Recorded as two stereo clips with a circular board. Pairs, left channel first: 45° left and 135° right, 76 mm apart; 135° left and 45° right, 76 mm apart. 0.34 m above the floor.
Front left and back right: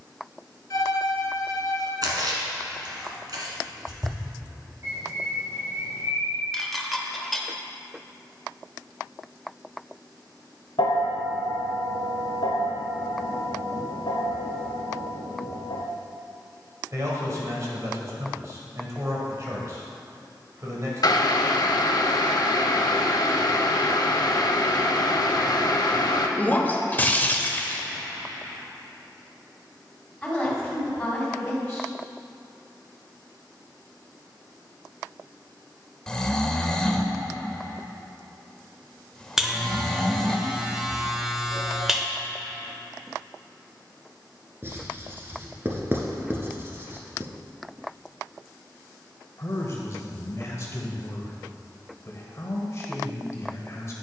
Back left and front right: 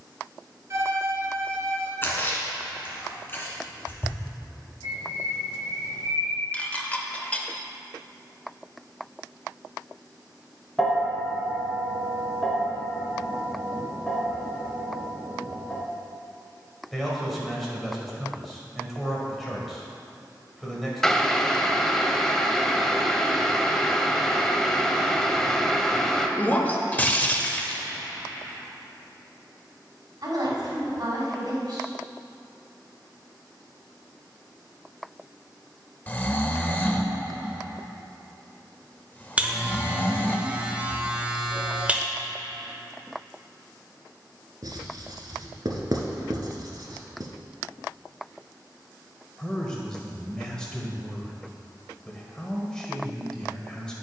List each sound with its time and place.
0.7 s a violin: 5° left, 1.3 m
2.0 s a splash: 165° right, 1.5 m
4.8 s a bird: 170° left, 2.5 m
6.5 s dishes clattering: 125° left, 0.7 m
10.8 s a bell: 55° left, 1.1 m
16.9 s a man speaking: 135° right, 1.9 m
21.0 s boiling: 55° left, 0.7 m
26.4 s breaking glass: 85° left, 0.7 m
30.2 s a woman speaking: 35° right, 3 m
36.1 s snoring: 110° left, 0.8 m
39.4 s a buzzer: 60° right, 0.8 m
44.6 s writing: 75° right, 1.1 m
49.4 s a man speaking: 60° left, 1.2 m